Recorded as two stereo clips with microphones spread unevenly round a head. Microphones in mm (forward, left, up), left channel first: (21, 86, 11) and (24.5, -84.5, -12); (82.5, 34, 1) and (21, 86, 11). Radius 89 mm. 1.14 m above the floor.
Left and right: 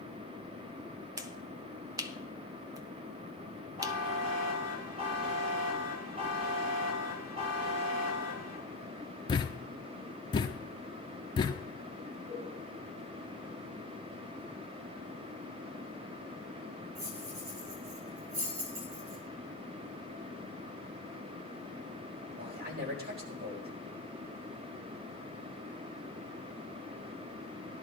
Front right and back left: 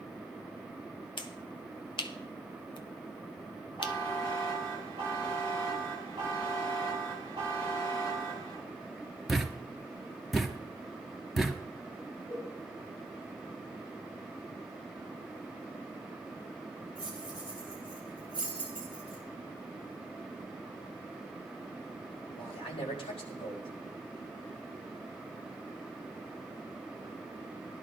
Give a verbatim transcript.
I never touched the gold.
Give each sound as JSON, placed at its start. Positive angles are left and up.
{"t": 1.2, "sound": "a finger snap", "azimuth_deg": -20, "distance_m": 1.0}
{"t": 3.8, "sound": "a buzzer", "azimuth_deg": -150, "distance_m": 4.0}
{"t": 9.3, "sound": "a thud", "azimuth_deg": 60, "distance_m": 1.3}
{"t": 12.3, "sound": "a cowbell", "azimuth_deg": -120, "distance_m": 6.0}
{"t": 16.9, "sound": "keys jangling", "azimuth_deg": -105, "distance_m": 6.5}
{"t": 22.3, "sound": "a man speaking", "azimuth_deg": -55, "distance_m": 4.5}